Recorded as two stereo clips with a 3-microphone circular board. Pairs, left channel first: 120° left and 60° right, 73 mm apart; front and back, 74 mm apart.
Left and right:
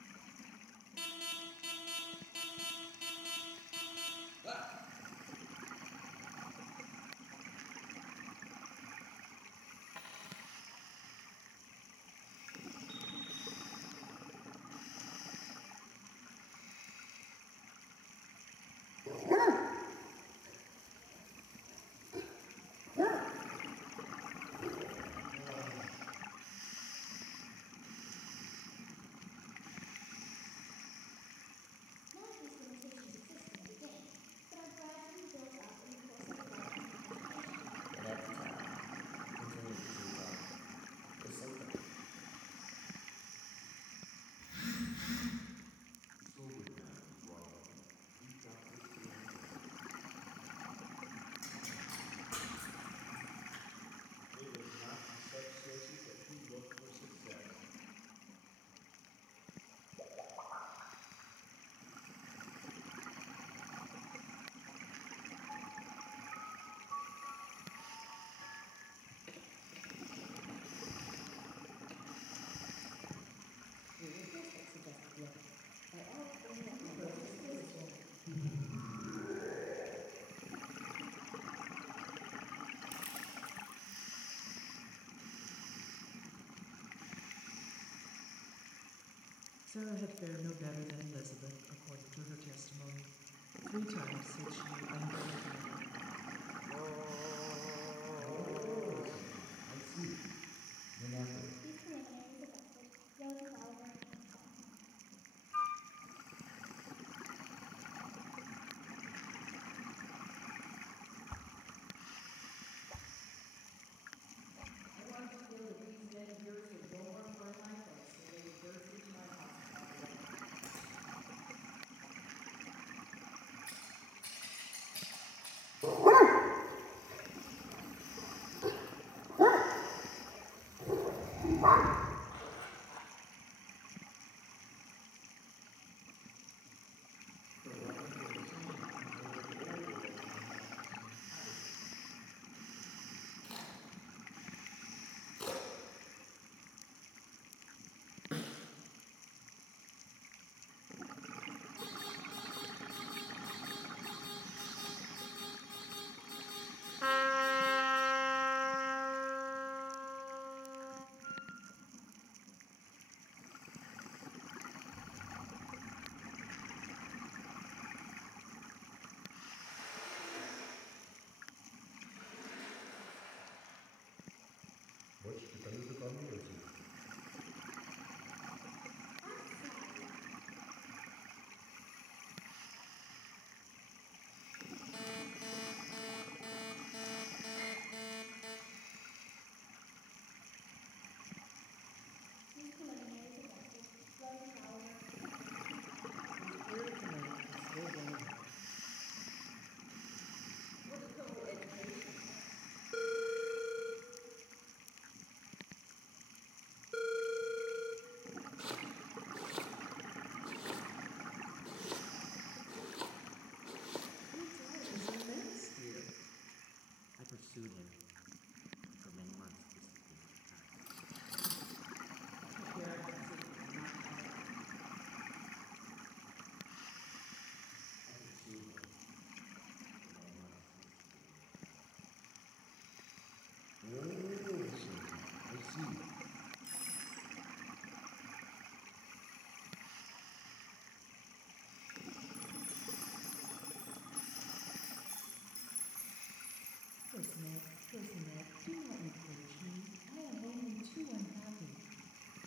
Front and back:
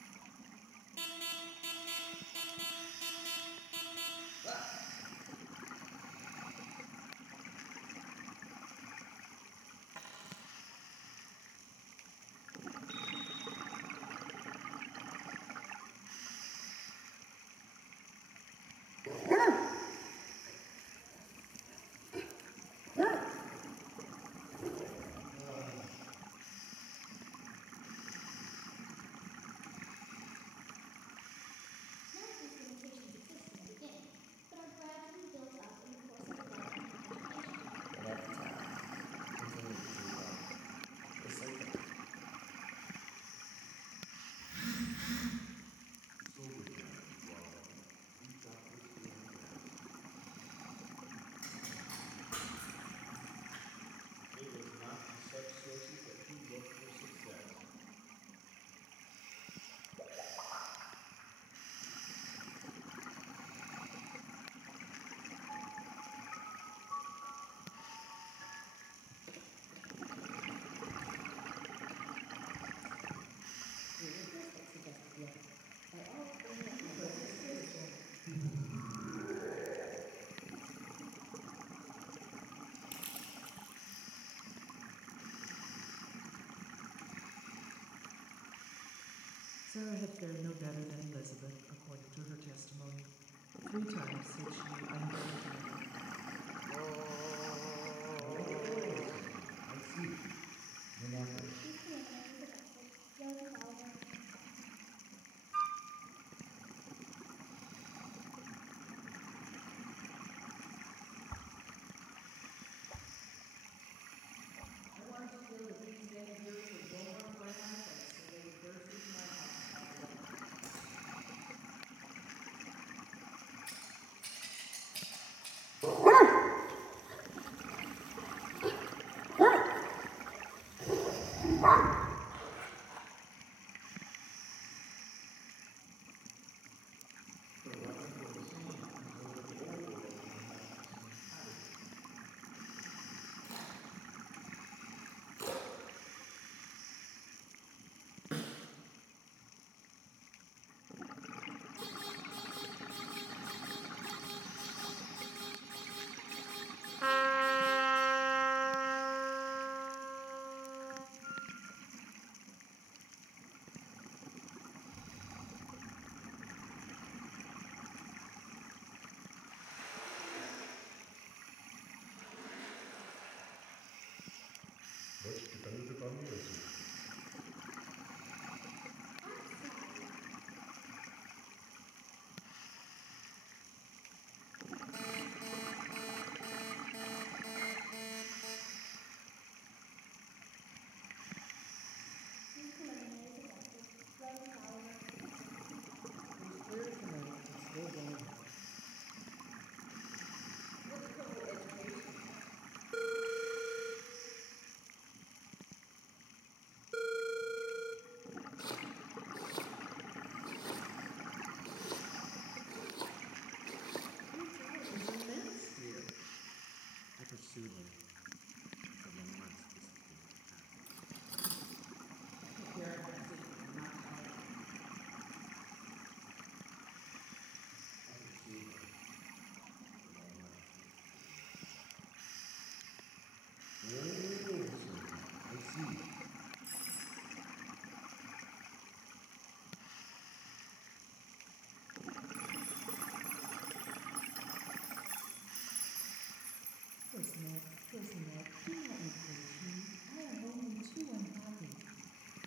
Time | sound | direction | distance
1.0 | an alarm | 140° right | 3 m
4.4 | a shout | 35° left | 3 m
9.9 | a dropped coin | 135° right | 1.5 m
12.9 | an alarm clock | 140° right | 5.5 m
19.1 | a dog barking | 90° right | 1.1 m
25.3 | laughter | 50° left | 4.5 m
32.1 | a woman speaking | 170° left | 3.5 m
38.0 | a man speaking | 50° left | 4 m
41.7 | writing | 85° right | 0.5 m
44.4 | a phone buzzing | 120° left | 7 m
46.2 | a man speaking | 80° left | 8 m
51.4 | a pop | 70° left | 7 m
54.4 | a man speaking | 105° left | 4.5 m
60.0 | a pop | 85° left | 7 m
65.5 | a piano | 100° left | 8.5 m
69.1 | a squeak | 170° right | 1.4 m
74.0 | a woman speaking | 170° left | 3 m
76.7 | a woman speaking | 120° right | 8 m
78.3 | laughter | 90° left | 3.5 m
82.9 | crushing | 115° right | 3 m
89.7 | a woman speaking | 175° right | 1.4 m
95.1 | a snare drum | 175° right | 6.5 m
96.7 | singing | 40° right | 0.9 m
98.2 | a man speaking | 60° left | 6 m
101.6 | a woman speaking | 170° left | 3 m
105.5 | a flute | 100° left | 1.4 m
111.3 | a whoosh | straight ahead | 0.8 m
115.0 | a woman speaking | 100° left | 6 m
120.6 | a finger snap | 100° left | 5 m
123.7 | scissors | 90° left | 6.5 m
125.8 | a dog barking | 95° right | 1.4 m
132.3 | a zipper | 115° left | 2.5 m
137.6 | a man speaking | 165° left | 7 m
143.4 | a crack | 45° left | 5 m
148.3 | a snare drum | 120° right | 1.5 m
151.8 | an alarm | 120° left | 6.5 m
157.0 | a trumpet | 120° right | 0.8 m
161.2 | a flute | 145° left | 6 m
164.9 | an explosion | 160° left | 1.0 m
169.5 | a sliding door | 115° left | 5.5 m
175.2 | a man speaking | 90° right | 2 m
179.2 | a child speaking | 175° left | 4 m
184.9 | an alarm clock | 140° right | 1.9 m
187.6 | a piano | 145° left | 6.5 m
192.6 | a woman speaking | 110° left | 5.5 m
196.4 | a man speaking | 165° left | 1.9 m
200.9 | a woman speaking | 55° left | 2.5 m
202.9 | a phone ringing | 110° right | 0.8 m
208.6 | chopping | 15° left | 1.3 m
214.3 | a woman speaking | 120° left | 1.8 m
217.2 | a man speaking | 105° left | 1.1 m
220.9 | cutlery clinking | 35° left | 0.7 m
222.4 | a woman speaking | 165° right | 3.5 m
228.1 | a man speaking | 160° right | 5 m
233.8 | a man speaking | 165° right | 2.0 m
236.6 | a doorbell | 130° right | 2.5 m
242.3 | keys jangling | 120° right | 4.5 m
247.1 | a woman speaking | 175° right | 2.5 m